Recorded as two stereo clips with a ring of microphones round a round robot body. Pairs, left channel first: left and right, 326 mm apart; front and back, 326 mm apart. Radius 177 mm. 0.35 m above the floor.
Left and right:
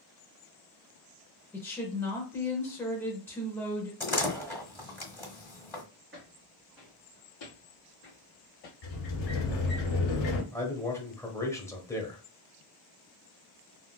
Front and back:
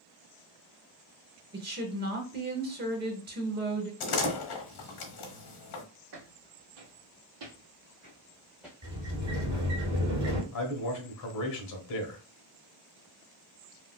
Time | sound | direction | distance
1.5 | a woman speaking | 165° left | 0.8 m
4.0 | a door slam | 5° left | 1.2 m
6.1 | footsteps | 155° right | 1.3 m
8.8 | a sliding door | 100° left | 1.3 m
10.5 | a man speaking | 10° left | 1.2 m